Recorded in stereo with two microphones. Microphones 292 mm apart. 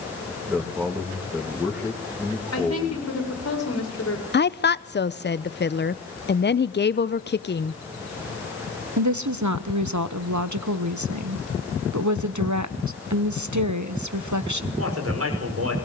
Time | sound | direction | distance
0.5 | a man speaking | centre (ahead or behind) | 3 m
2.5 | a woman speaking | 55° left (ahead or behind) | 5.5 m
4.3 | a woman speaking | 35° left (ahead or behind) | 0.7 m
9.0 | a woman speaking | 80° right | 1.2 m
14.8 | a man speaking | 55° right (ahead or behind) | 5.5 m